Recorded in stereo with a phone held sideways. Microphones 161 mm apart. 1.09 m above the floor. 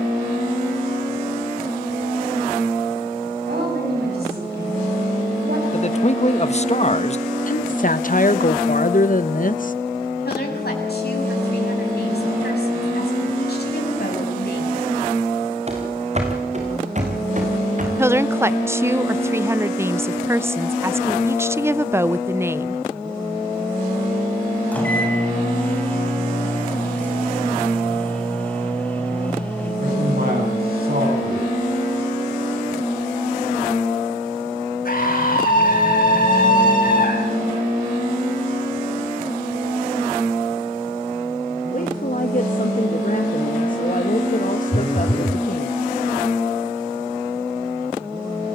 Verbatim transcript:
The twinkling of stars. Didn't satire go farther than this? Children collect two or three hundred names of persons as each to give a name. Children collect two or three hundred names of persons, asking each to give a bow with the name. Get something to wrap in it, so I will put all stuff up with the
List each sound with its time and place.
3.5 s a woman speaking: 85° right, 6.5 m
5.7 s a man speaking: 45° left (ahead or behind), 1.2 m
7.5 s a woman speaking: 60° left (ahead or behind), 1.2 m
10.2 s a woman speaking: 85° left, 7.5 m
15.7 s running footsteps: 40° right (ahead or behind), 5 m; by 17.9 s 55° right (ahead or behind), 6 m
18.0 s a woman speaking: 15° right (ahead or behind), 0.5 m
24.7 s a microwave: 10° left (ahead or behind), 5.5 m
29.8 s a man speaking: 75° right (ahead or behind), 9.5 m
34.9 s a scream: 65° left (ahead or behind), 7.5 m
41.7 s a woman speaking: 55° left (ahead or behind), 1.6 m
44.7 s a phone buzzing: 30° left (ahead or behind), 1.1 m